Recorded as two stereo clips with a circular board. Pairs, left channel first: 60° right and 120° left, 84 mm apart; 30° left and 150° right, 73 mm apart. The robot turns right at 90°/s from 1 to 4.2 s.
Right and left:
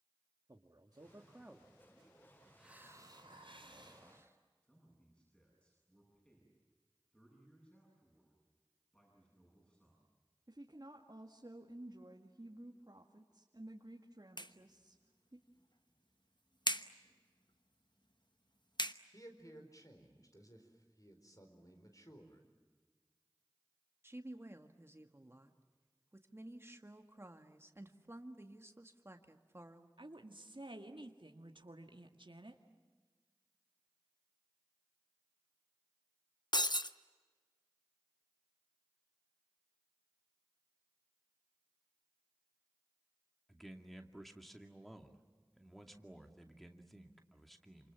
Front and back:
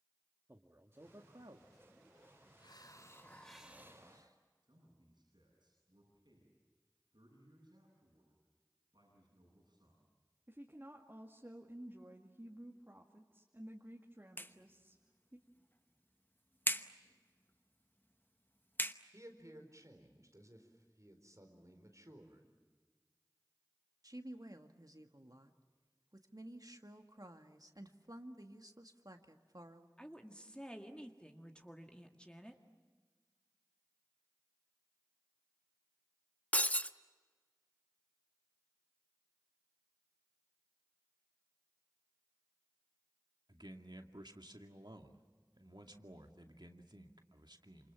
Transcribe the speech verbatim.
The world's overcrowded. Some of these sects were paid thirty years afterwards by his noble son. If he cannot also enjoy the Hebrew prophets and the Greek dramatists, he... he appeared changed, as if he had suddenly matured. She bewailed his evil lot with many shrill cries and flung the useless flacket far away. I wouldn't say anything, retorted Aunt Janet. Again the Empress was sitting alone, and once more they began to think of a scheme.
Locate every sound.
0.5 s a man speaking: 155° left, 1.5 m; by 1.8 s 135° right, 1.5 m
2.6 s a hiss: 35° left, 4 m; by 4.4 s straight behind, 4 m
4.6 s a man speaking: 140° right, 8.5 m
10.5 s a woman speaking: 155° left, 2 m
14.4 s a clap: 30° right, 0.9 m
19.1 s a man speaking: 105° right, 4.5 m
24.0 s a woman speaking: straight behind, 1.9 m
30.0 s a woman speaking: 105° left, 1.8 m
36.5 s breaking glass: 40° right, 0.7 m
43.5 s a man speaking: 150° right, 2.5 m